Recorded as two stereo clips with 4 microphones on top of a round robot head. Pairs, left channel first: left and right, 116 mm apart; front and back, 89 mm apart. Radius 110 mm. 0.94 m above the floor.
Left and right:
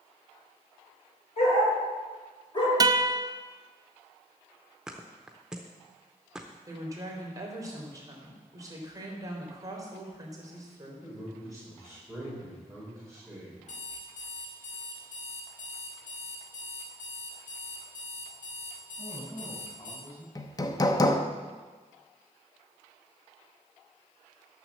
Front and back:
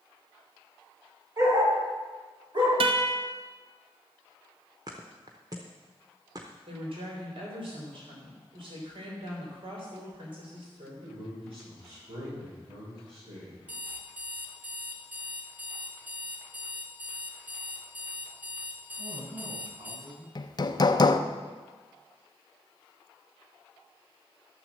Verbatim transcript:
They were dragging ever so much honey, which they crammed down the cross little princess's throat. The locust was scraping out the stage. Oh no, Alvin.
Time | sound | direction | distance
1.4 | a dog barking | 125° left | 5 m
2.8 | a guitar | 150° right | 0.6 m
4.9 | a thud | 170° right | 0.6 m
6.7 | a woman speaking | 150° right | 3.5 m
11.0 | a man speaking | straight behind | 4.5 m
13.7 | an alarm clock | 105° left | 3.5 m
19.0 | a man speaking | 155° left | 5.5 m
20.4 | hammering | 35° left | 0.7 m